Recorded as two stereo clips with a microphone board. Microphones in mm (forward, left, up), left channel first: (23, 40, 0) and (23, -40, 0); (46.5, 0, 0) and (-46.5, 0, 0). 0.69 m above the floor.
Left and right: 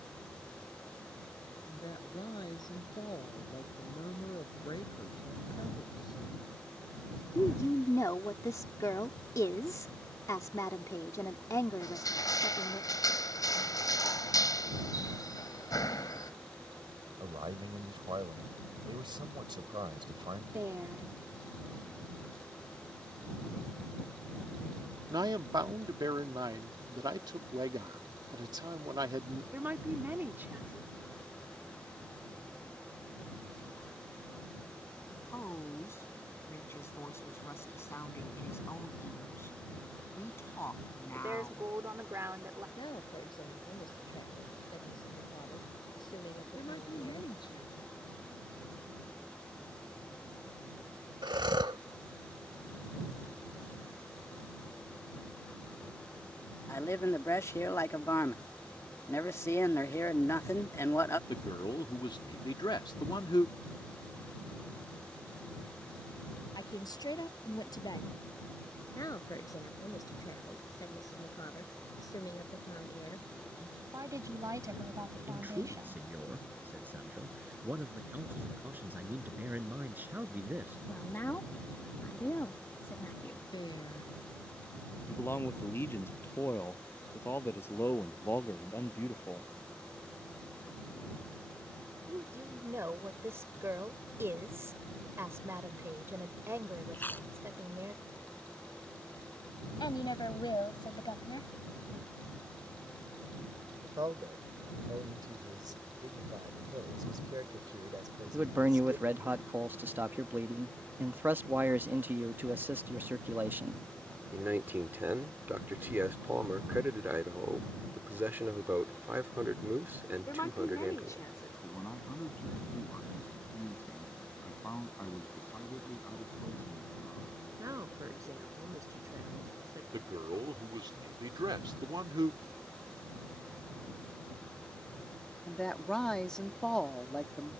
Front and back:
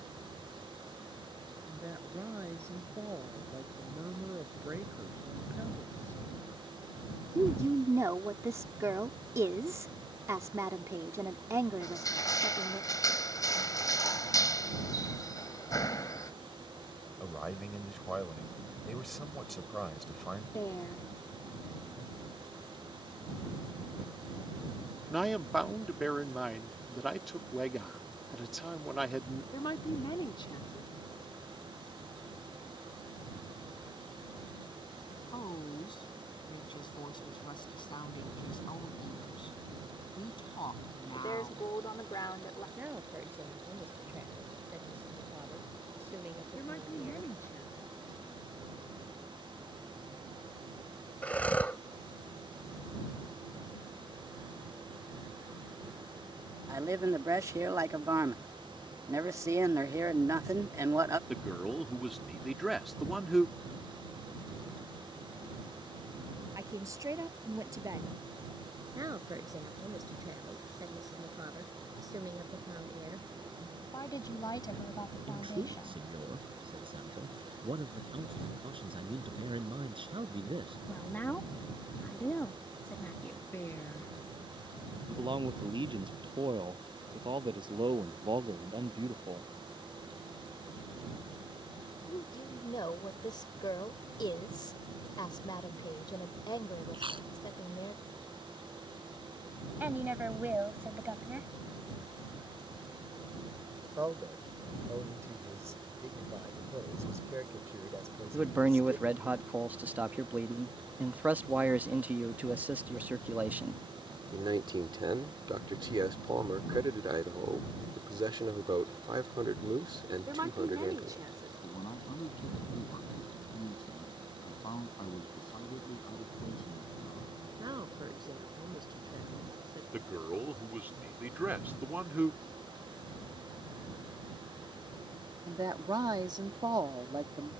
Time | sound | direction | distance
1.7 | a woman speaking | 120° left | ?
7.3 | a woman speaking | 130° left | ?
11.8 | crushing | 50° left | ?
17.2 | a man speaking | 90° right | ?
20.5 | a woman speaking | 50° right | ?
25.1 | a man speaking | 90° right | ?
29.5 | a woman speaking | 25° right | ?
35.1 | a woman speaking | 30° left | ?
41.1 | a woman speaking | 35° right | ?
42.8 | a woman speaking | 110° left | ?
46.5 | a woman speaking | 65° left | ?
51.2 | breathing | 75° right | ?
56.7 | a man speaking | 135° left | ?
61.3 | a man speaking | 90° left | ?
66.5 | a woman speaking | 125° left | ?
69.0 | a woman speaking | 130° left | ?
73.8 | a woman speaking | 45° right | ?
75.3 | a man speaking | 155° right | ?
80.9 | a woman speaking | 55° left | ?
83.5 | a woman speaking | 65° left | ?
85.1 | a man speaking | 150° left | ?
92.1 | a woman speaking | 35° right | ?
96.9 | chewing | 155° left | ?
99.8 | a woman speaking | 110° left | ?
104.0 | a man speaking | 120° right | ?
108.3 | a man speaking | 125° right | ?
114.3 | a man speaking | 155° right | ?
120.3 | a woman speaking | 135° left | ?
121.6 | a man speaking | 25° left | ?
127.6 | a woman speaking | 140° right | ?
129.9 | a man speaking | 110° right | ?
135.5 | a woman speaking | 165° left | ?